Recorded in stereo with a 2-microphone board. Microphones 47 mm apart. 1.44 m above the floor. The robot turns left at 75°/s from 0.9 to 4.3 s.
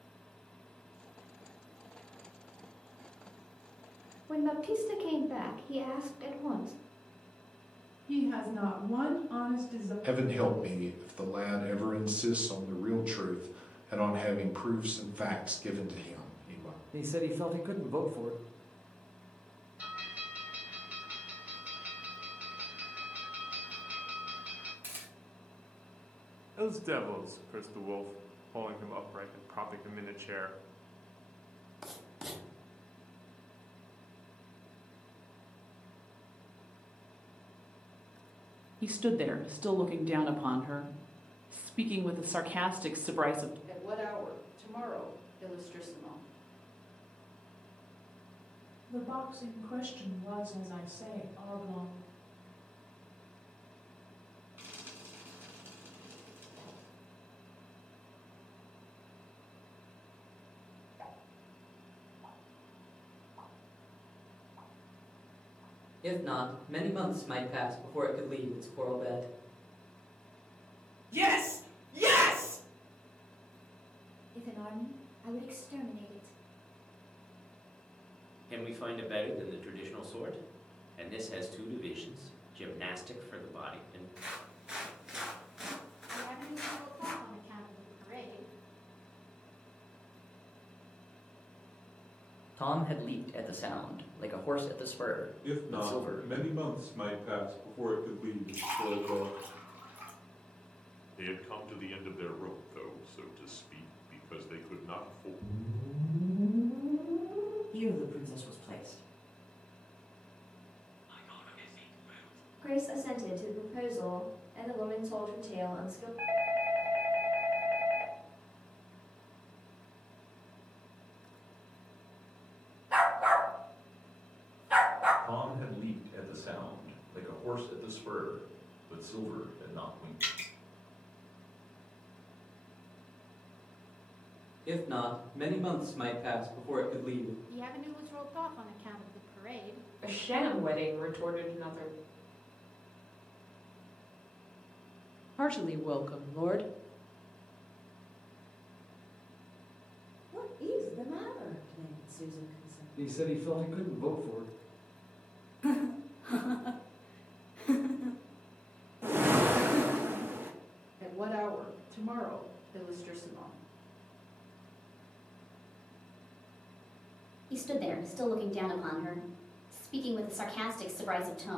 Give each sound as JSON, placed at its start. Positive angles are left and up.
{"t": 4.3, "sound": "a woman speaking", "side_deg": -20, "distance_m": 1.1}
{"t": 8.1, "sound": "a woman speaking", "side_deg": -25, "distance_m": 2.0}
{"t": 10.0, "sound": "a man speaking", "side_deg": -25, "distance_m": 1.0}
{"t": 16.9, "sound": "a man speaking", "side_deg": -55, "distance_m": 0.7}
{"t": 19.8, "sound": "a bell", "side_deg": -30, "distance_m": 1.3}
{"t": 24.8, "sound": "a camera shutter", "side_deg": -45, "distance_m": 1.4}
{"t": 26.6, "sound": "a man speaking", "side_deg": -65, "distance_m": 0.5}
{"t": 31.8, "sound": "writing", "side_deg": -5, "distance_m": 0.8}
{"t": 38.8, "sound": "a woman speaking", "side_deg": -30, "distance_m": 0.6}
{"t": 43.7, "sound": "a woman speaking", "side_deg": -5, "distance_m": 1.7}
{"t": 48.9, "sound": "a woman speaking", "side_deg": -40, "distance_m": 2.5}
{"t": 54.6, "sound": "frying", "side_deg": -55, "distance_m": 2.5}
{"t": 61.0, "sound": "a pop", "side_deg": -60, "distance_m": 1.9}
{"t": 66.0, "sound": "a man speaking", "side_deg": -15, "distance_m": 1.7}
{"t": 71.1, "sound": "a shout", "side_deg": -65, "distance_m": 1.2}
{"t": 74.3, "sound": "a woman speaking", "side_deg": -45, "distance_m": 1.6}
{"t": 78.5, "sound": "a man speaking", "side_deg": -5, "distance_m": 1.1}
{"t": 84.2, "sound": "footsteps", "side_deg": -25, "distance_m": 1.5}
{"t": 86.1, "sound": "a woman speaking", "side_deg": -45, "distance_m": 1.5}
{"t": 92.6, "sound": "a man speaking", "side_deg": 40, "distance_m": 0.7}
{"t": 95.4, "sound": "a man speaking", "side_deg": -30, "distance_m": 2.0}
{"t": 98.5, "sound": "a splash", "side_deg": -45, "distance_m": 1.1}
{"t": 101.2, "sound": "a man speaking", "side_deg": 20, "distance_m": 0.9}
{"t": 105.4, "sound": "a whoosh", "side_deg": -50, "distance_m": 0.8}
{"t": 107.7, "sound": "a man speaking", "side_deg": 30, "distance_m": 1.4}
{"t": 111.1, "sound": "whispering", "side_deg": 20, "distance_m": 1.1}
{"t": 112.6, "sound": "a woman speaking", "side_deg": -20, "distance_m": 3.0}
{"t": 116.2, "sound": "a doorbell", "side_deg": -50, "distance_m": 0.8}
{"t": 122.9, "sound": "a dog barking", "side_deg": -25, "distance_m": 0.9}
{"t": 125.2, "sound": "a man speaking", "side_deg": -75, "distance_m": 1.8}
{"t": 130.2, "sound": "dripping", "side_deg": -50, "distance_m": 1.4}
{"t": 134.7, "sound": "a man speaking", "side_deg": -20, "distance_m": 1.6}
{"t": 137.5, "sound": "a woman speaking", "side_deg": -35, "distance_m": 0.7}
{"t": 140.0, "sound": "a woman speaking", "side_deg": -50, "distance_m": 2.0}
{"t": 145.4, "sound": "a woman speaking", "side_deg": 20, "distance_m": 0.6}
{"t": 150.3, "sound": "a woman speaking", "side_deg": -20, "distance_m": 2.5}
{"t": 153.0, "sound": "a man speaking", "side_deg": 25, "distance_m": 2.0}
{"t": 155.6, "sound": "laughter", "side_deg": 25, "distance_m": 0.8}
{"t": 159.0, "sound": "a whoosh", "side_deg": -50, "distance_m": 0.5}
{"t": 161.0, "sound": "a woman speaking", "side_deg": -80, "distance_m": 1.3}
{"t": 167.5, "sound": "a woman speaking", "side_deg": 5, "distance_m": 1.5}